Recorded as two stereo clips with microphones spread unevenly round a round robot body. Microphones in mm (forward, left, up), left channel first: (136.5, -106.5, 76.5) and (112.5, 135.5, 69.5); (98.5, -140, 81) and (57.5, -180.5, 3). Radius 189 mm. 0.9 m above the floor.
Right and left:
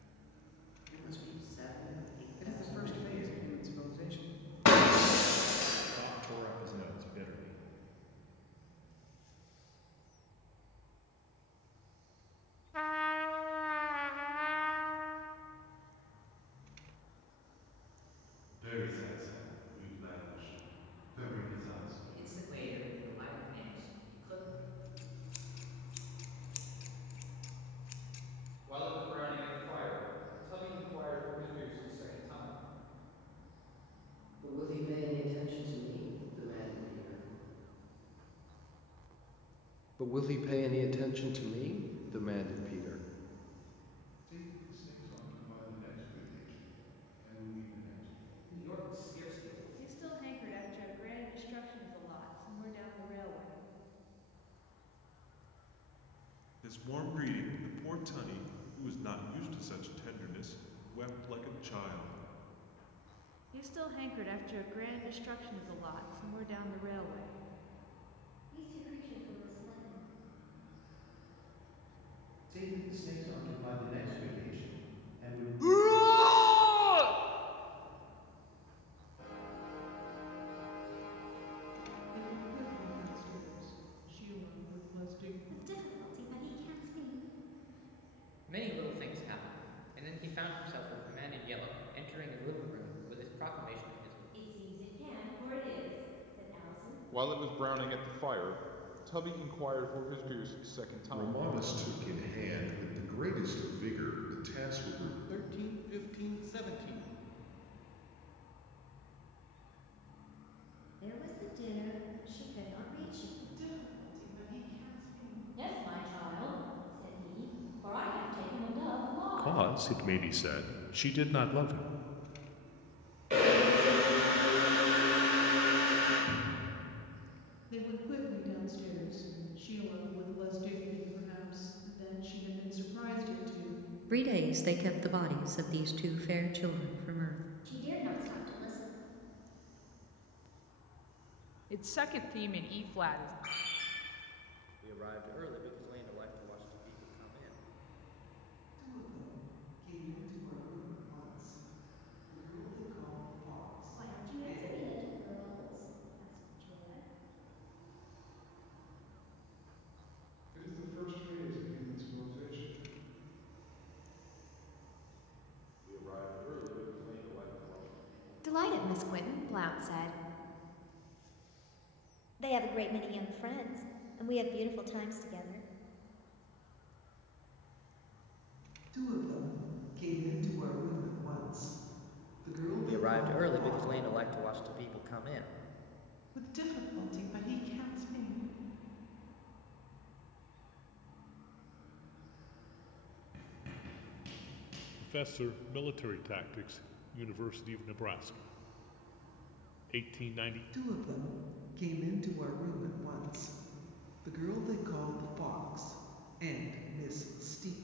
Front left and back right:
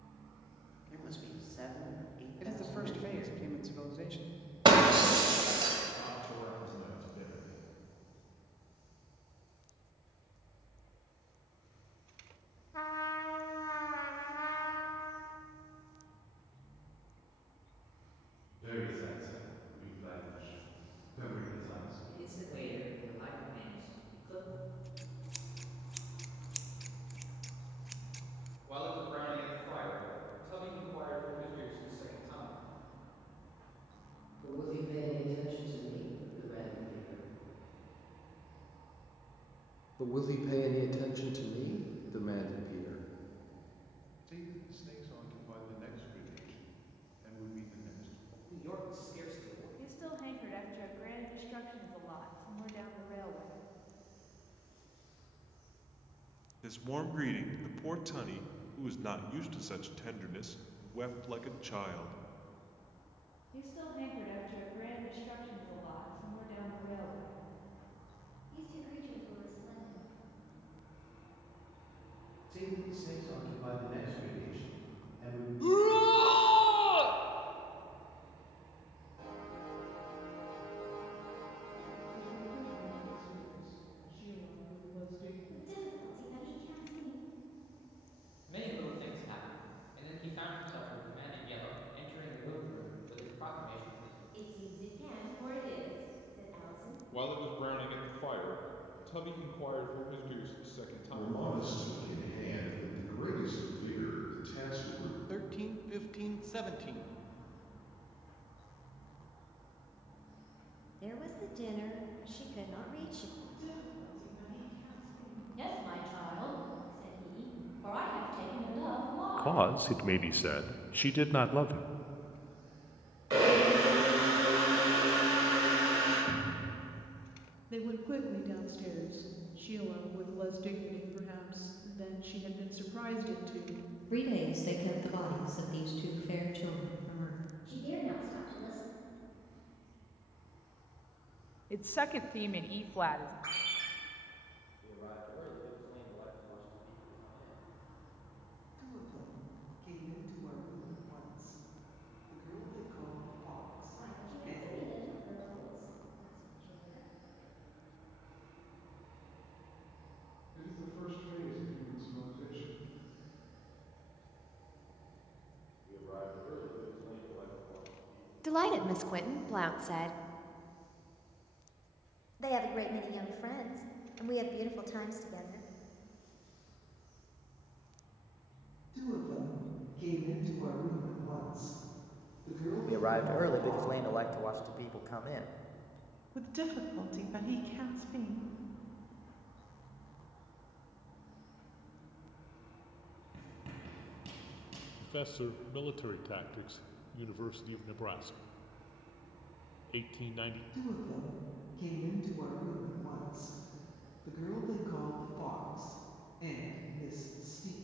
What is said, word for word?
It must be seven or eight It is the thousand first phase of human civilization. How correct is that? It's very. Very sad, sir. Greek language. Very precise. The instant waiter with the lighter panties. He clipped me. While it was browning at the fire, Tubby inquired of Winters the second time. Will he pay any attention to me? Demanded Peter. But will he pay any attention to me? Demanded Peter. See, the snakes occupy the next tradition, and we meet the next. New York was scarcely old. He still hankered after a grand destruction of the lot, somewhere down the railway. This warm greeting, the poor tunny, who was not used to such tenderness, wept like a child. He still hankered after a grand destruction of the lot, somewhere down the railway. These two creatures were resplendent. See, the snakes occupy the next radiation, and we... It will hurt Mildred's ears. She'll have her first day. With difficulty, but he can't sleep. Many little things happened, and then he found himself with the man in yellow entering the living room with his proclamation in his mouth. It seems it can't, or it is, said Allison. While it was browning at the fire, Tubby inquired for Whiskers a second time. Romanus took in hand with the greatest vigor the task order. Thirteen, fifteen, seventeen. There was the dinner. She could not reach it. With difficulty, but he can't sleep. Yes, my child, said he, for I have taken a dove alive. Cause, it may be said, she did not love him. They went quickly downstairs. Sheila with less dignity, perhaps, than she had been surprised into. Three days they kept the bodies of these two fair children from earth. She dared not stop to listen. Its second theme in E flat is... We arrived early because Lena liked to watch the people come in. Two of them came into our room at once. The girl they called Fox. Why don't you answer me, little girls? Asked Juliet. It is the first phase of human civilization. We arrived early because Lena liked to watch the people. Delighted, Miss Quinton, Blount said. They have a great many young friends, and we have beautiful times together. Two of them came into our room at once. The girl we arrived early because Lena liked to watch the people come in. With difficulty, but he can't speak. Professor, Military Tactics, University of Nebraska. eighteen ninety. Two of them came into our room at once. The girl they called the Fox and Miss Steep.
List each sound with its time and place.
0.9 s a man speaking: 60° right, 2.5 m
2.4 s a man speaking: 60° right, 1.7 m
4.7 s breaking glass: 125° right, 1.7 m
6.0 s a man speaking: 50° left, 1.1 m
12.7 s a trumpet: 5° left, 0.6 m
18.5 s a man speaking: 100° left, 3 m
22.1 s a man speaking: 80° left, 4 m
24.5 s scissors: 70° right, 0.8 m
28.7 s a man speaking: 175° left, 3 m
34.4 s a man speaking: 65° left, 2.5 m
40.0 s a man speaking: 170° right, 0.7 m
44.3 s a man speaking: 145° right, 1.9 m
48.5 s a man speaking: 60° right, 2 m
49.8 s a woman speaking: 40° right, 1.9 m
56.6 s a man speaking: 100° right, 0.9 m
63.5 s a woman speaking: 75° left, 0.9 m
68.5 s a woman speaking: 170° right, 3.5 m
72.5 s a man speaking: 155° left, 2 m
75.6 s a shout: 10° right, 0.8 m
79.2 s a piano: 155° right, 3.5 m
82.1 s a woman speaking: 130° left, 1.0 m
85.5 s a woman speaking: 75° left, 2 m
88.5 s a man speaking: 45° left, 1.4 m
94.3 s a woman speaking: 165° left, 1.5 m
97.1 s a man speaking: 60° left, 0.7 m
101.1 s a man speaking: 115° left, 1.2 m
105.3 s a man speaking: 110° right, 1.1 m
111.0 s a woman speaking: 110° right, 1.0 m
113.4 s a woman speaking: 105° left, 2.5 m
115.6 s a woman speaking: 170° left, 1.7 m
119.4 s a man speaking: 100° right, 0.5 m
123.3 s a blender: 165° left, 1.5 m
126.3 s a cupboard door: 140° left, 0.8 m
127.7 s a woman speaking: 115° right, 1.7 m
134.1 s a woman speaking: 80° left, 0.7 m
137.7 s a woman speaking: 105° left, 2 m
141.7 s a woman speaking: 45° right, 0.6 m
143.4 s a ringtone: 90° right, 3.5 m
144.8 s a man speaking: 80° left, 0.9 m
148.8 s a woman speaking: 115° right, 3 m
153.9 s a woman speaking: 75° left, 3 m
160.5 s a man speaking: 60° left, 4 m
165.9 s a man speaking: 5° left, 2.5 m
168.4 s a woman speaking: 85° right, 0.8 m
172.4 s a woman speaking: 15° right, 1.1 m
178.9 s a woman speaking: 100° left, 2 m
182.9 s a man speaking: 50° right, 0.9 m
186.3 s a woman speaking: 110° right, 1.4 m
193.3 s writing: 160° left, 1.1 m
195.0 s a man speaking: 30° right, 0.5 m
200.7 s a woman speaking: 130° left, 0.8 m